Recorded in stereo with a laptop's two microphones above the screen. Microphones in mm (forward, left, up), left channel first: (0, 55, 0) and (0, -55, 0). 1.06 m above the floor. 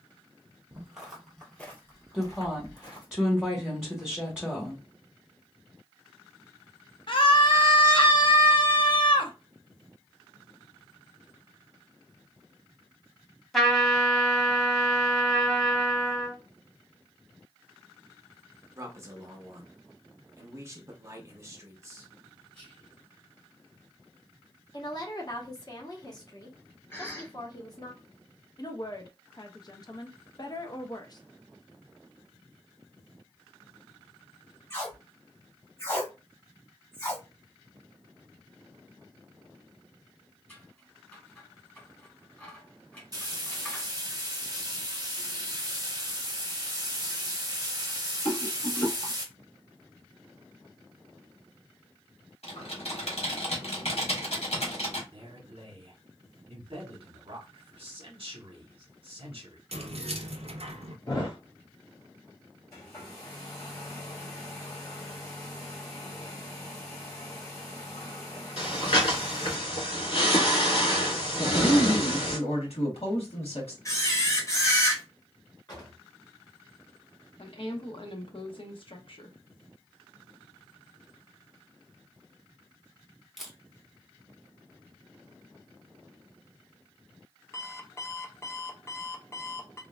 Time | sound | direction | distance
0.7 | footsteps | 10° right (ahead or behind) | 1.3 m
2.1 | a woman speaking | 15° left (ahead or behind) | 1.3 m
7.1 | a scream | 50° left (ahead or behind) | 0.8 m
13.5 | a trumpet | 5° left (ahead or behind) | 1.0 m
18.8 | a man speaking | 25° right (ahead or behind) | 0.7 m
22.5 | whispering | 45° left (ahead or behind) | 2 m
24.7 | a woman speaking | 35° left (ahead or behind) | 0.8 m
26.9 | a cough | 25° left (ahead or behind) | 2 m
28.6 | a woman speaking | 40° left (ahead or behind) | 0.6 m
34.7 | tape being pulled | 30° left (ahead or behind) | 2 m
40.5 | scissors | 15° left (ahead or behind) | 1.7 m
43.1 | frying | 35° right (ahead or behind) | 1.0 m
48.2 | a rattle | 55° left (ahead or behind) | 1.1 m
52.4 | typing on a keyboard | 70° left (ahead or behind) | 1.3 m
55.1 | a man speaking | 55° right (ahead or behind) | 1.0 m
59.7 | keys jangling | 70° right (ahead or behind) | 0.7 m
61.1 | a thud | 45° left (ahead or behind) | 1.6 m
62.7 | a hair dryer | 30° left (ahead or behind) | 2.0 m
68.6 | breathing | 70° left (ahead or behind) | 2 m
71.4 | a woman speaking | 70° left (ahead or behind) | 1.1 m
73.8 | a camera shutter | 30° left (ahead or behind) | 0.8 m
75.7 | a drawer | 40° left (ahead or behind) | 1.9 m
77.4 | a woman speaking | 55° left (ahead or behind) | 0.8 m
83.4 | a camera shutter | 5° right (ahead or behind) | 0.7 m
87.5 | an alarm clock | 25° left (ahead or behind) | 0.6 m